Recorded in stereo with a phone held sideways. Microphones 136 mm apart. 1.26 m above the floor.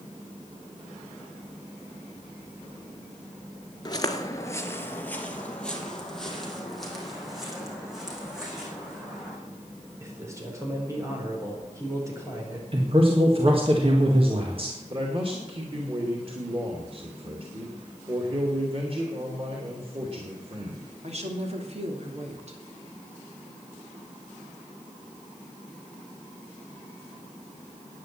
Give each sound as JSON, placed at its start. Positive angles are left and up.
{"t": 3.9, "sound": "footsteps", "side_deg": 30, "distance_m": 1.4}
{"t": 10.0, "sound": "a man speaking", "side_deg": -25, "distance_m": 4.5}
{"t": 12.7, "sound": "a man speaking", "side_deg": -45, "distance_m": 1.9}
{"t": 14.9, "sound": "a man speaking", "side_deg": -40, "distance_m": 2.5}
{"t": 21.0, "sound": "a woman speaking", "side_deg": -55, "distance_m": 3.0}